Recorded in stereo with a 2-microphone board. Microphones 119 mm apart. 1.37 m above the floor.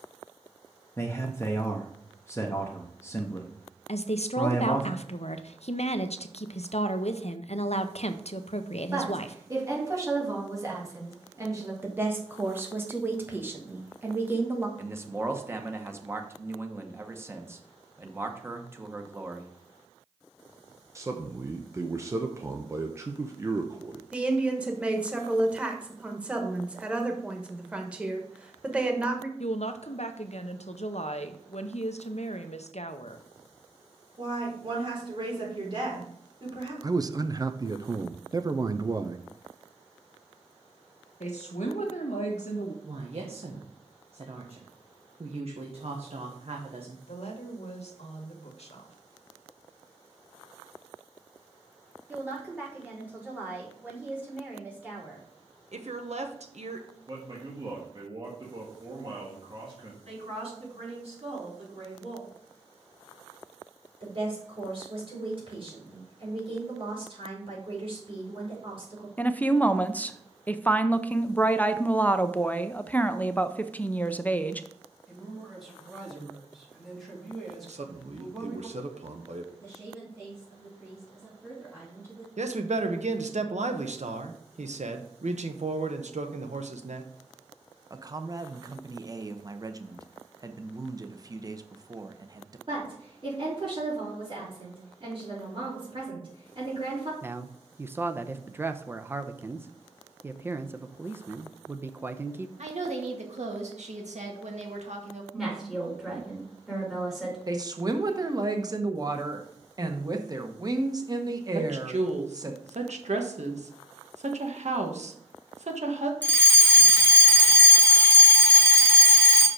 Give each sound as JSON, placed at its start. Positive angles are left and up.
{"t": 1.0, "sound": "a man speaking", "side_deg": 20, "distance_m": 0.8}
{"t": 3.9, "sound": "a woman speaking", "side_deg": 60, "distance_m": 0.6}
{"t": 8.9, "sound": "a woman speaking", "side_deg": -30, "distance_m": 2.5}
{"t": 11.8, "sound": "a woman speaking", "side_deg": -20, "distance_m": 1.2}
{"t": 14.8, "sound": "a man speaking", "side_deg": -20, "distance_m": 1.0}
{"t": 20.9, "sound": "a man speaking", "side_deg": -25, "distance_m": 0.6}
{"t": 24.1, "sound": "a woman speaking", "side_deg": -10, "distance_m": 1.3}
{"t": 29.4, "sound": "a woman speaking", "side_deg": 65, "distance_m": 0.7}
{"t": 34.2, "sound": "a woman speaking", "side_deg": -45, "distance_m": 4.0}
{"t": 36.8, "sound": "a man speaking", "side_deg": -30, "distance_m": 0.5}
{"t": 41.2, "sound": "a woman speaking", "side_deg": 75, "distance_m": 1.7}
{"t": 42.8, "sound": "a woman speaking", "side_deg": -55, "distance_m": 1.1}
{"t": 47.1, "sound": "a woman speaking", "side_deg": 60, "distance_m": 1.8}
{"t": 52.1, "sound": "a woman speaking", "side_deg": -15, "distance_m": 4.5}
{"t": 55.7, "sound": "a woman speaking", "side_deg": -70, "distance_m": 1.1}
{"t": 57.1, "sound": "a man speaking", "side_deg": -40, "distance_m": 1.6}
{"t": 60.0, "sound": "a woman speaking", "side_deg": -60, "distance_m": 4.5}
{"t": 64.0, "sound": "a woman speaking", "side_deg": -50, "distance_m": 4.5}
{"t": 69.2, "sound": "a woman speaking", "side_deg": 15, "distance_m": 0.5}
{"t": 75.1, "sound": "a man speaking", "side_deg": 0, "distance_m": 2.5}
{"t": 77.7, "sound": "a man speaking", "side_deg": -70, "distance_m": 0.9}
{"t": 79.6, "sound": "a woman speaking", "side_deg": -20, "distance_m": 3.0}
{"t": 82.4, "sound": "a man speaking", "side_deg": -75, "distance_m": 0.9}
{"t": 87.9, "sound": "a man speaking", "side_deg": -30, "distance_m": 0.7}
{"t": 92.7, "sound": "a woman speaking", "side_deg": -50, "distance_m": 4.5}
{"t": 97.2, "sound": "a man speaking", "side_deg": -20, "distance_m": 0.6}
{"t": 102.6, "sound": "a woman speaking", "side_deg": -70, "distance_m": 1.8}
{"t": 105.3, "sound": "a woman speaking", "side_deg": -5, "distance_m": 4.5}
{"t": 107.5, "sound": "a woman speaking", "side_deg": -30, "distance_m": 1.0}
{"t": 111.5, "sound": "a woman speaking", "side_deg": -70, "distance_m": 1.2}
{"t": 116.2, "sound": "a fire alarm", "side_deg": 15, "distance_m": 1.1}